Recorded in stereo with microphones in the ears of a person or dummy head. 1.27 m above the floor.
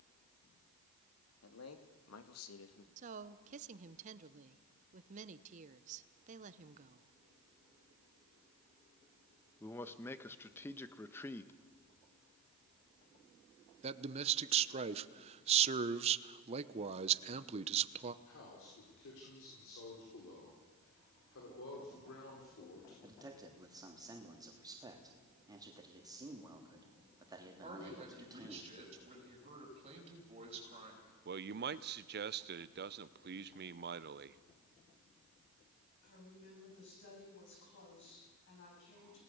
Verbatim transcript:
At length, Michael seated him. So, kissing him tenderly, with many tears, they let him go. We must make a strategic retreat. That domestic strife serves likewise amply to supply the house with the kitchens and cellars below, have above the ground floor. The detective, with some semblance of respect, answered that it had seemed well good, but that he had been unable to detain it. When he heard a plaintive voice crying, "Well, you might suggest that it doesn't please me mightily." I remember the study was close, and I came to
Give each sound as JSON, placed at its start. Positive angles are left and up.
{"t": 1.4, "sound": "a man speaking", "side_deg": 80, "distance_m": 3.0}
{"t": 3.0, "sound": "a woman speaking", "side_deg": -45, "distance_m": 0.7}
{"t": 9.6, "sound": "a man speaking", "side_deg": 10, "distance_m": 1.1}
{"t": 13.8, "sound": "a man speaking", "side_deg": -35, "distance_m": 0.7}
{"t": 18.2, "sound": "a man speaking", "side_deg": 70, "distance_m": 4.5}
{"t": 23.0, "sound": "a man speaking", "side_deg": -15, "distance_m": 3.0}
{"t": 27.6, "sound": "a man speaking", "side_deg": -35, "distance_m": 6.5}
{"t": 31.2, "sound": "a man speaking", "side_deg": -45, "distance_m": 0.6}
{"t": 36.0, "sound": "a woman speaking", "side_deg": 65, "distance_m": 8.0}